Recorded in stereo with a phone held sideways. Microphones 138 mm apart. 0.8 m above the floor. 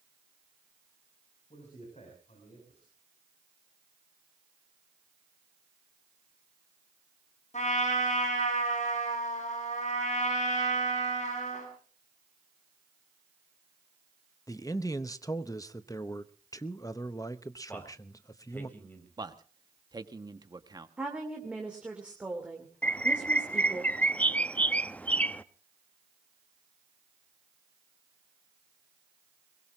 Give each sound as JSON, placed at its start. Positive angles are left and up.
{"t": 1.5, "sound": "a man speaking", "side_deg": 55, "distance_m": 7.0}
{"t": 7.5, "sound": "a trumpet", "side_deg": 60, "distance_m": 6.5}
{"t": 14.5, "sound": "a man speaking", "side_deg": 25, "distance_m": 0.8}
{"t": 17.7, "sound": "a man speaking", "side_deg": 15, "distance_m": 5.5}
{"t": 19.2, "sound": "a man speaking", "side_deg": -30, "distance_m": 1.5}
{"t": 21.0, "sound": "a woman speaking", "side_deg": -10, "distance_m": 3.0}
{"t": 22.8, "sound": "a bird", "side_deg": 10, "distance_m": 0.6}